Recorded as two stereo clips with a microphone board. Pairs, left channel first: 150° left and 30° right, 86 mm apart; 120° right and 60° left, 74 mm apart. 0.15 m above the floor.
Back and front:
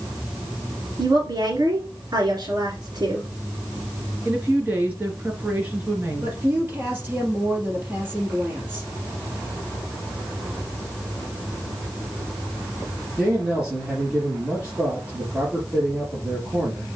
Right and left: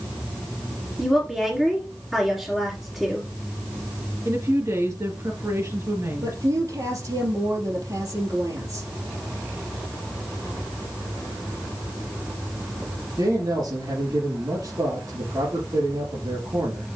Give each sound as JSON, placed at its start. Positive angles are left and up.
{"t": 1.0, "sound": "a woman speaking", "azimuth_deg": -25, "distance_m": 2.0}
{"t": 4.2, "sound": "a woman speaking", "azimuth_deg": 35, "distance_m": 2.5}
{"t": 6.2, "sound": "a woman speaking", "azimuth_deg": 35, "distance_m": 3.5}
{"t": 13.2, "sound": "a man speaking", "azimuth_deg": 40, "distance_m": 3.5}